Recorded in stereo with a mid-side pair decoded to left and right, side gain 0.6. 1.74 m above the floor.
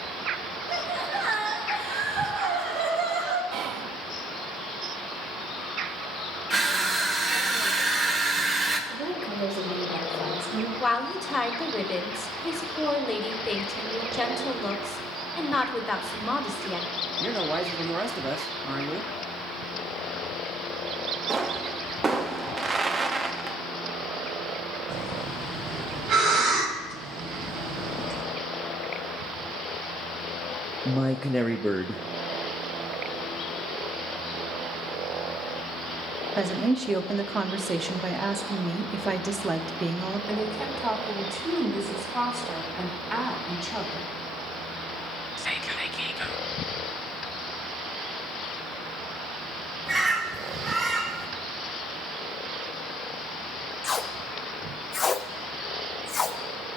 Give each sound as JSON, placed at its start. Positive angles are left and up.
{"t": 0.7, "sound": "laughter", "azimuth_deg": -65, "distance_m": 3.5}
{"t": 3.5, "sound": "whispering", "azimuth_deg": -60, "distance_m": 0.7}
{"t": 6.5, "sound": "crushing", "azimuth_deg": -30, "distance_m": 1.9}
{"t": 8.9, "sound": "a woman speaking", "azimuth_deg": -60, "distance_m": 3.0}
{"t": 10.8, "sound": "a woman speaking", "azimuth_deg": 20, "distance_m": 1.6}
{"t": 17.2, "sound": "a man speaking", "azimuth_deg": -15, "distance_m": 0.9}
{"t": 21.3, "sound": "a pop", "azimuth_deg": -25, "distance_m": 0.8}
{"t": 24.9, "sound": "breathing", "azimuth_deg": -65, "distance_m": 3.0}
{"t": 30.9, "sound": "a man speaking", "azimuth_deg": 0, "distance_m": 0.6}
{"t": 36.4, "sound": "a woman speaking", "azimuth_deg": -20, "distance_m": 1.1}
{"t": 40.3, "sound": "a woman speaking", "azimuth_deg": -10, "distance_m": 2.5}
{"t": 45.4, "sound": "whispering", "azimuth_deg": 0, "distance_m": 0.7}
{"t": 49.9, "sound": "a bird", "azimuth_deg": -20, "distance_m": 2.0}
{"t": 53.8, "sound": "tape being pulled", "azimuth_deg": 30, "distance_m": 0.7}